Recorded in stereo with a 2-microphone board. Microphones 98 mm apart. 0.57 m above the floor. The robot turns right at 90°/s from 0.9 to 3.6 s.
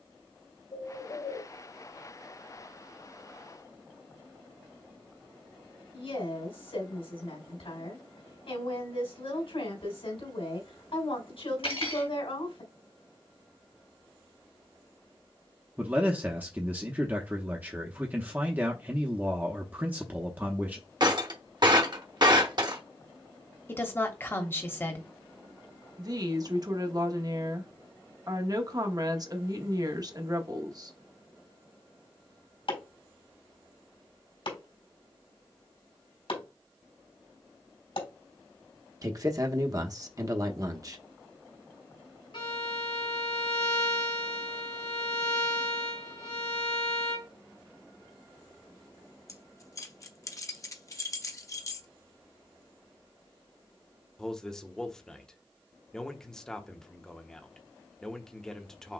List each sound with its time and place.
0.7 s a bird: 50° left, 0.8 m; by 1.4 s 100° left, 0.8 m
5.9 s a woman speaking: 80° left, 3 m
11.6 s cutlery clinking: 80° left, 3 m
15.8 s a man speaking: 20° right (ahead or behind), 0.7 m
21.0 s breaking glass: 50° right (ahead or behind), 0.9 m
23.7 s a woman speaking: 25° left (ahead or behind), 1.1 m
26.0 s a woman speaking: 40° right (ahead or behind), 0.7 m
32.7 s chopping: 70° left (ahead or behind), 3.5 m
39.0 s a man speaking: 40° right (ahead or behind), 0.8 m
42.3 s a violin: 65° left (ahead or behind), 2 m
49.3 s keys jangling: 35° left (ahead or behind), 0.6 m
54.2 s a man speaking: 5° left (ahead or behind), 0.8 m